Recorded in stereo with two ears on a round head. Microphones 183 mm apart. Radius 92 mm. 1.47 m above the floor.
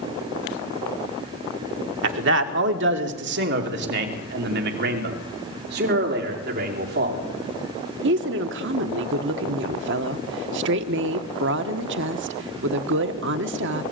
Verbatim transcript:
After that, all he does is to sing over the snake and the mimic rainbow. Sooner or later, the rain will fall. He's an uncommonly good-looking young fellow, straight-made, broad in the chest, with a good, honest eye,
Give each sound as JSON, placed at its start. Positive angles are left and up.
{"t": 2.0, "sound": "a man speaking", "side_deg": -65, "distance_m": 2.0}
{"t": 8.0, "sound": "a woman speaking", "side_deg": -65, "distance_m": 1.4}